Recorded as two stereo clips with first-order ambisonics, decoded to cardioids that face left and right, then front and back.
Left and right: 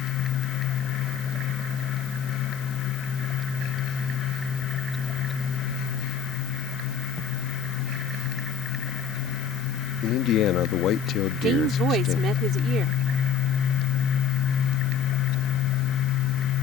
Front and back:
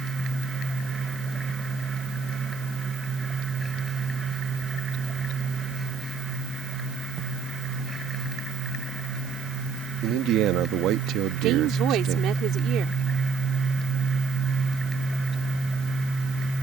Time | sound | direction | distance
10.0 | a man speaking | 140° left | ?
11.4 | a woman speaking | 140° right | ?